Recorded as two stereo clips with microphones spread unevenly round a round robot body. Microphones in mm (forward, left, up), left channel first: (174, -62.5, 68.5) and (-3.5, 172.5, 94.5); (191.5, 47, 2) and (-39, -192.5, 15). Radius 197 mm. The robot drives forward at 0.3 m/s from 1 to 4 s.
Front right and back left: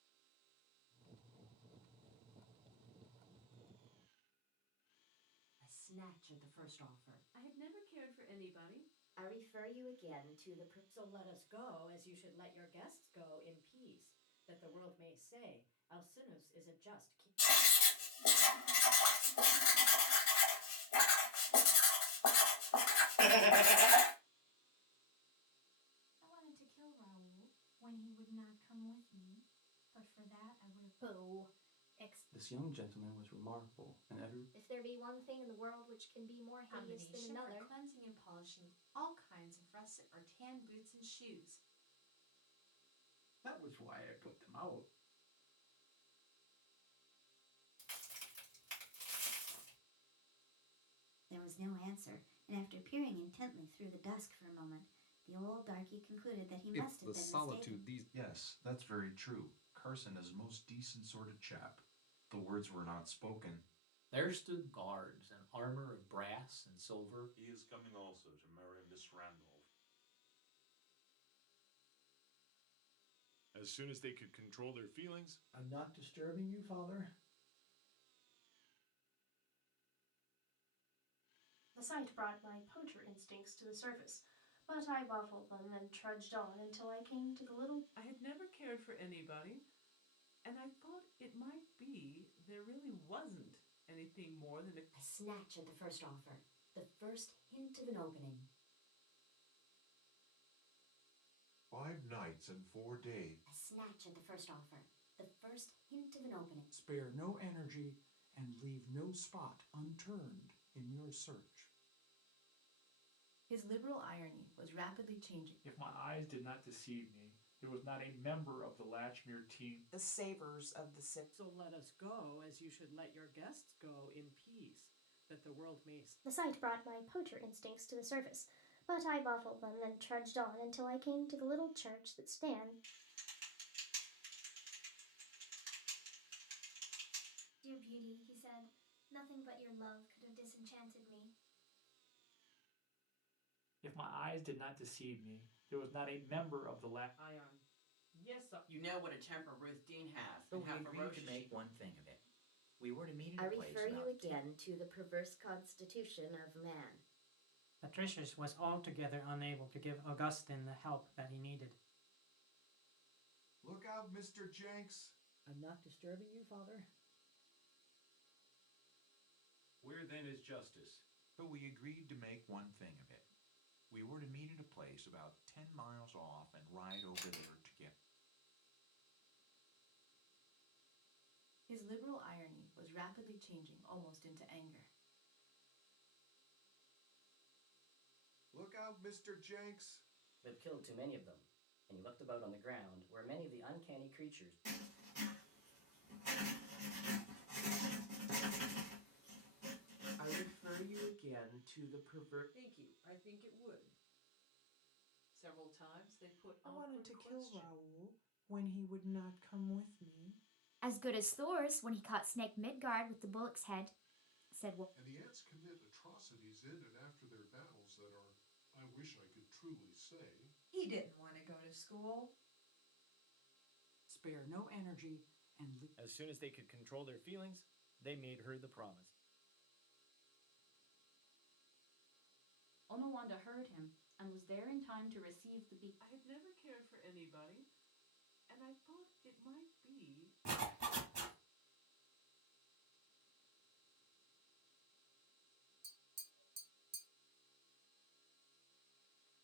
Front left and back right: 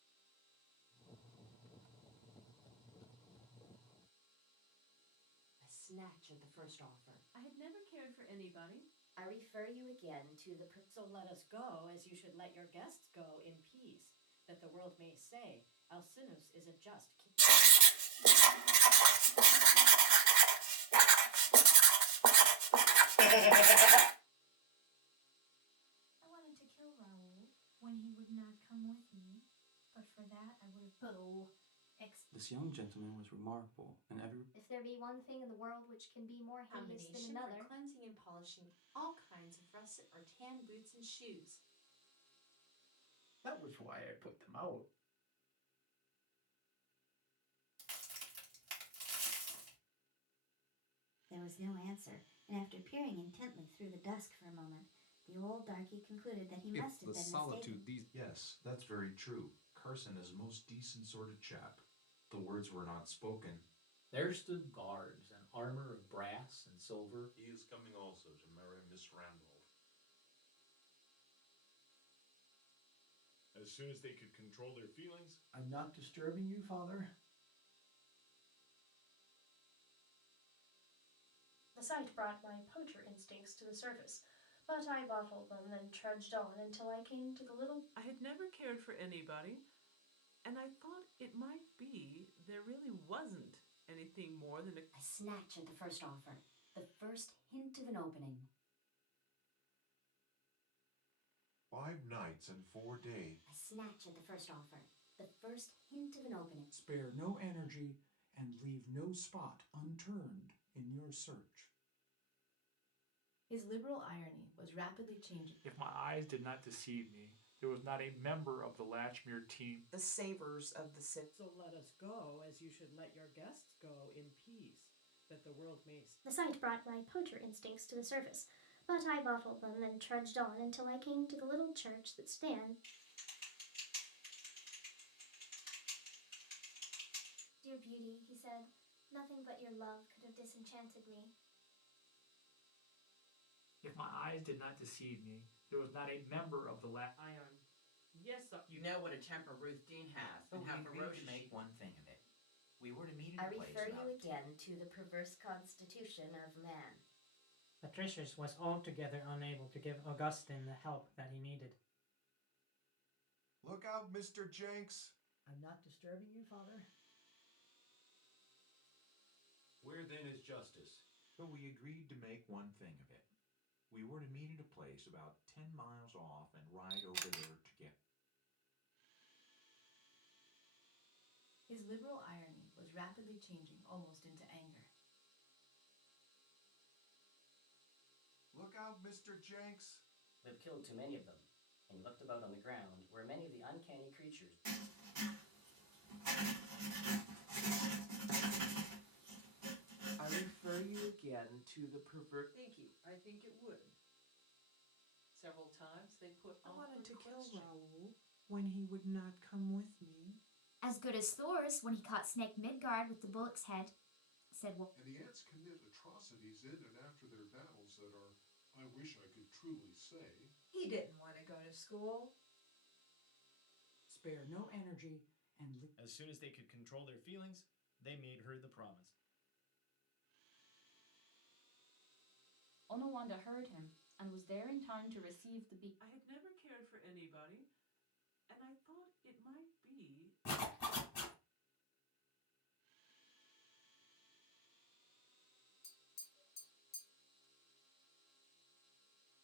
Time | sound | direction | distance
5.6 | a woman speaking | 170° left | 1.6 m
7.3 | a woman speaking | 170° right | 0.6 m
9.2 | a woman speaking | 160° right | 1.3 m
10.9 | a woman speaking | 155° right | 1.1 m
17.4 | writing | 95° right | 0.5 m
23.2 | laughter | 155° left | 1.0 m
26.2 | a woman speaking | 170° left | 2 m
31.0 | a woman speaking | 65° left | 0.9 m
32.3 | a man speaking | 145° right | 0.7 m
34.5 | a woman speaking | 90° left | 1.4 m
36.7 | a woman speaking | straight behind | 1.4 m
43.4 | a man speaking | 150° right | 1.5 m
47.8 | a crack | 165° right | 1.6 m
51.3 | a woman speaking | 150° left | 0.7 m
56.7 | a man speaking | 5° right | 0.5 m
58.1 | a man speaking | 150° left | 1.8 m
64.1 | a man speaking | 130° left | 1.0 m
67.4 | a man speaking | 135° left | 1.9 m
73.5 | a man speaking | 110° left | 0.5 m
75.5 | a man speaking | 150° right | 1.3 m
81.8 | a woman speaking | 175° left | 2.5 m
88.0 | a woman speaking | 100° right | 0.6 m
94.9 | a woman speaking | 170° right | 1.5 m
101.7 | a man speaking | 160° left | 1.9 m
103.5 | a woman speaking | 130° left | 1.5 m
106.7 | a woman speaking | 165° right | 0.8 m
113.5 | a woman speaking | 120° left | 1.1 m
115.6 | a man speaking | 120° right | 0.7 m
119.9 | a woman speaking | 115° right | 0.7 m
121.3 | a woman speaking | 110° left | 0.7 m
126.2 | a woman speaking | 155° right | 0.5 m
132.8 | typing on a keyboard | 150° left | 1.5 m
137.6 | a woman speaking | 175° right | 1.5 m
143.8 | a man speaking | 55° left | 1.2 m
147.2 | a man speaking | 130° right | 1.0 m
148.7 | a woman speaking | 125° left | 1.3 m
150.5 | a man speaking | 80° left | 1.1 m
153.4 | a woman speaking | 80° left | 1.1 m
157.8 | a man speaking | 130° left | 0.8 m
163.6 | a man speaking | 105° right | 1.0 m
165.5 | a man speaking | 60° left | 0.5 m
169.8 | a man speaking | 140° left | 2.5 m
171.4 | a man speaking | 150° left | 0.5 m
176.9 | a camera shutter | 115° right | 0.5 m
181.7 | a woman speaking | 110° left | 1.1 m
188.5 | a man speaking | 75° left | 1.1 m
190.4 | a man speaking | 80° left | 1.2 m
194.7 | writing | 165° right | 0.9 m
200.2 | a woman speaking | straight behind | 0.8 m
202.5 | a woman speaking | 175° right | 1.0 m
205.3 | a woman speaking | 165° right | 1.3 m
206.7 | a woman speaking | 160° right | 0.5 m
210.8 | a woman speaking | 40° left | 0.8 m
214.9 | a man speaking | 130° left | 2.5 m
220.7 | a woman speaking | 100° left | 1.5 m
224.1 | a woman speaking | 120° left | 0.8 m
226.0 | a man speaking | 40° left | 0.5 m
232.9 | a woman speaking | straight behind | 0.6 m
236.0 | a woman speaking | 170° left | 2.0 m
240.4 | a zipper | 95° left | 1.4 m
245.8 | tapping | 100° left | 1.0 m